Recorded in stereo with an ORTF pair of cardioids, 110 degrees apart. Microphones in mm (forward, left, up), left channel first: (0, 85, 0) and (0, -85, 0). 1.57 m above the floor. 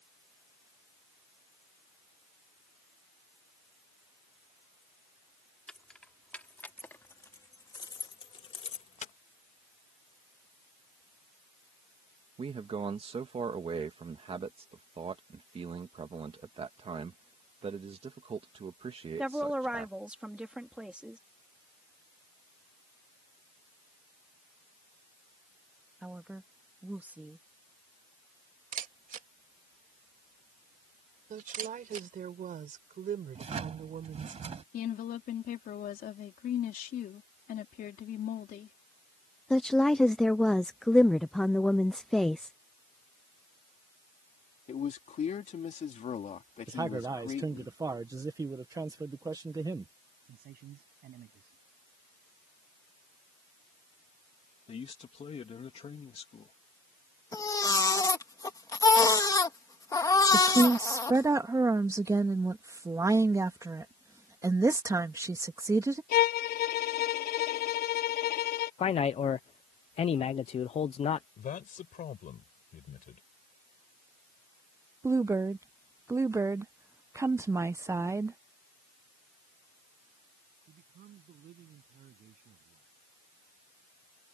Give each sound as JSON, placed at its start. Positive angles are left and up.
{"t": 5.7, "sound": "keys jangling", "azimuth_deg": 5}
{"t": 12.4, "sound": "a man speaking", "azimuth_deg": -35}
{"t": 19.2, "sound": "a woman speaking", "azimuth_deg": -5}
{"t": 26.0, "sound": "a woman speaking", "azimuth_deg": -10}
{"t": 28.7, "sound": "a camera shutter", "azimuth_deg": -50}
{"t": 31.3, "sound": "a woman speaking", "azimuth_deg": -50}
{"t": 33.4, "sound": "a drawer", "azimuth_deg": -40}
{"t": 34.7, "sound": "a woman speaking", "azimuth_deg": 55}
{"t": 39.5, "sound": "a woman speaking", "azimuth_deg": 5}
{"t": 44.7, "sound": "a man speaking", "azimuth_deg": 45}
{"t": 46.7, "sound": "a man speaking", "azimuth_deg": -20}
{"t": 50.2, "sound": "a man speaking", "azimuth_deg": -65}
{"t": 54.7, "sound": "a man speaking", "azimuth_deg": 35}
{"t": 57.3, "sound": "a baby crying", "azimuth_deg": 20}
{"t": 60.3, "sound": "a woman speaking", "azimuth_deg": -20}
{"t": 66.1, "sound": "a violin", "azimuth_deg": 70}
{"t": 68.8, "sound": "a man speaking", "azimuth_deg": 35}
{"t": 71.4, "sound": "a man speaking", "azimuth_deg": 55}
{"t": 75.0, "sound": "a woman speaking", "azimuth_deg": -15}
{"t": 80.7, "sound": "a man speaking", "azimuth_deg": -65}